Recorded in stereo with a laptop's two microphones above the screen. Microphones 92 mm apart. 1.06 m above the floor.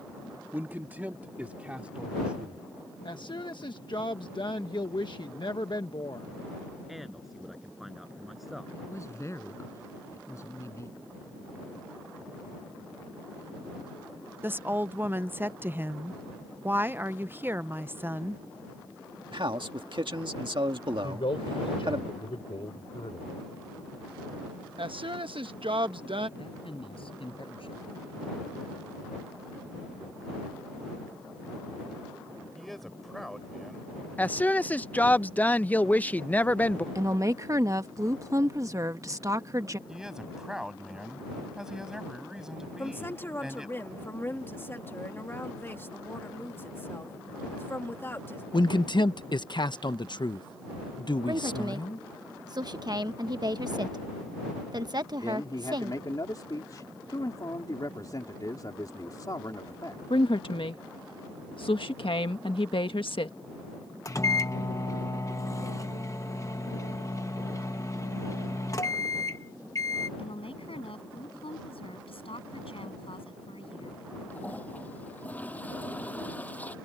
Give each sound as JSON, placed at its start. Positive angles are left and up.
{"t": 0.5, "sound": "a man speaking", "side_deg": -25}
{"t": 3.0, "sound": "a woman speaking", "side_deg": 55}
{"t": 6.9, "sound": "a man speaking", "side_deg": 0}
{"t": 8.7, "sound": "a man speaking", "side_deg": 30}
{"t": 14.4, "sound": "a woman speaking", "side_deg": -25}
{"t": 19.3, "sound": "a man speaking", "side_deg": -60}
{"t": 21.0, "sound": "a man speaking", "side_deg": 80}
{"t": 24.8, "sound": "a woman speaking", "side_deg": -70}
{"t": 26.4, "sound": "a man speaking", "side_deg": 75}
{"t": 32.5, "sound": "a man speaking", "side_deg": 5}
{"t": 34.2, "sound": "a woman speaking", "side_deg": 20}
{"t": 37.0, "sound": "a woman speaking", "side_deg": -35}
{"t": 39.9, "sound": "a man speaking", "side_deg": -5}
{"t": 42.8, "sound": "a woman speaking", "side_deg": 25}
{"t": 48.5, "sound": "a man speaking", "side_deg": 55}
{"t": 51.3, "sound": "a woman speaking", "side_deg": -50}
{"t": 55.2, "sound": "a man speaking", "side_deg": 45}
{"t": 60.1, "sound": "a woman speaking", "side_deg": 70}
{"t": 64.0, "sound": "a microwave", "side_deg": 35}
{"t": 70.2, "sound": "a woman speaking", "side_deg": 85}
{"t": 74.3, "sound": "a toilet flushing", "side_deg": 20}